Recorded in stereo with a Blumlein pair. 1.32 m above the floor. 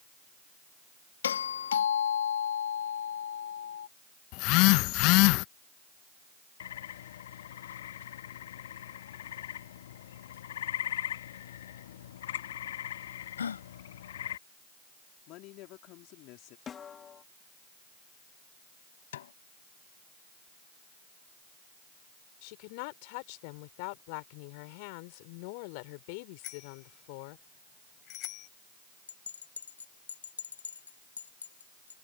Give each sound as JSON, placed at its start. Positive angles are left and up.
{"t": 1.2, "sound": "a doorbell", "azimuth_deg": 65}
{"t": 4.3, "sound": "a phone buzzing", "azimuth_deg": 45}
{"t": 6.6, "sound": "a bird", "azimuth_deg": 60}
{"t": 13.4, "sound": "a gasp", "azimuth_deg": 70}
{"t": 15.3, "sound": "a woman speaking", "azimuth_deg": 40}
{"t": 16.7, "sound": "a snare drum", "azimuth_deg": 20}
{"t": 19.1, "sound": "a snare drum", "azimuth_deg": 60}
{"t": 22.4, "sound": "a woman speaking", "azimuth_deg": 45}
{"t": 26.4, "sound": "a bicycle bell", "azimuth_deg": 35}
{"t": 29.1, "sound": "a bell", "azimuth_deg": 70}